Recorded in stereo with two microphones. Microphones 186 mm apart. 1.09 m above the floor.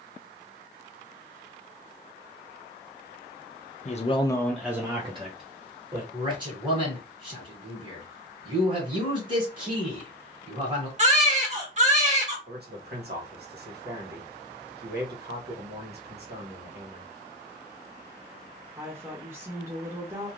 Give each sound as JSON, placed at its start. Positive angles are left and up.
{"t": 3.9, "sound": "a man speaking", "side_deg": 40, "distance_m": 0.6}
{"t": 6.1, "sound": "a man speaking", "side_deg": -25, "distance_m": 1.4}
{"t": 11.0, "sound": "a baby crying", "side_deg": -40, "distance_m": 0.9}
{"t": 12.5, "sound": "a man speaking", "side_deg": -60, "distance_m": 1.1}
{"t": 18.8, "sound": "a woman speaking", "side_deg": -10, "distance_m": 0.7}